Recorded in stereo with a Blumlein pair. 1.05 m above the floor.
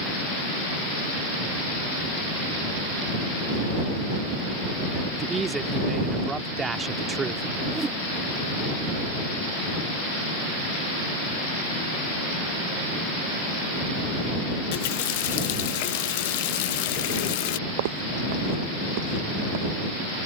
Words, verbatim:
To ease it, he made an abrupt dash at the truth.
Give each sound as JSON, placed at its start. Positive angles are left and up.
{"t": 5.2, "sound": "a man speaking", "azimuth_deg": -15}
{"t": 7.7, "sound": "a whoosh", "azimuth_deg": -10}
{"t": 14.7, "sound": "a running tap", "azimuth_deg": 50}
{"t": 17.7, "sound": "footsteps", "azimuth_deg": -50}